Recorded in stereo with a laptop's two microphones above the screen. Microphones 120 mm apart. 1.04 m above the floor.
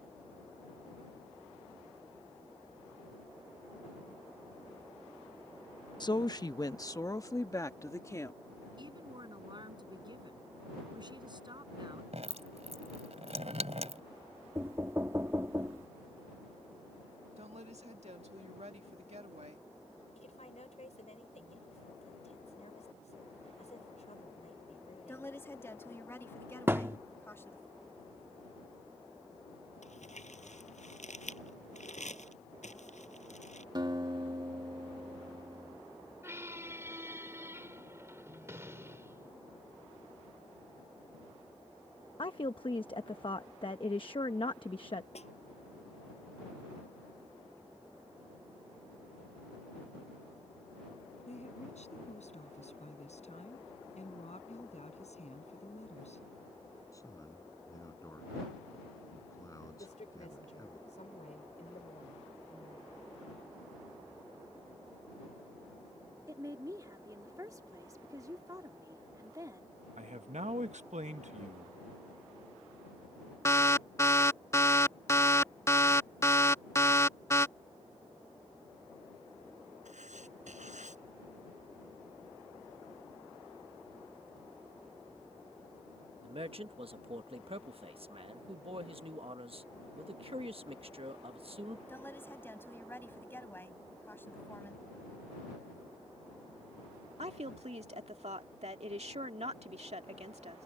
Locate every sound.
6.0 s a woman speaking: 35° left (ahead or behind); by 8.4 s 25° left (ahead or behind)
8.8 s a woman speaking: 40° right (ahead or behind)
12.1 s dripping: 65° right (ahead or behind)
14.6 s knocking: 20° right (ahead or behind)
17.4 s a woman speaking: 65° right (ahead or behind)
20.1 s a woman speaking: 70° left (ahead or behind)
25.1 s a woman speaking: 20° left (ahead or behind)
26.7 s a thud: 20° right (ahead or behind)
29.8 s crumpling: 80° left
33.8 s a guitar: 40° right (ahead or behind)
36.2 s a squeak: 20° right (ahead or behind)
42.2 s a woman speaking: 45° left (ahead or behind)
45.1 s a snare drum: 65° left (ahead or behind)
51.3 s a woman speaking: 70° left (ahead or behind)
56.9 s a man speaking: 30° left (ahead or behind)
59.8 s a woman speaking: 85° left
66.3 s a woman speaking: 30° right (ahead or behind)
70.0 s a man speaking: 75° right (ahead or behind)
73.5 s an alarm: 25° left (ahead or behind)
79.8 s writing: 80° right
86.2 s a man speaking: 50° right (ahead or behind)
91.9 s a woman speaking: 15° left (ahead or behind)
97.2 s a woman speaking: 65° right (ahead or behind)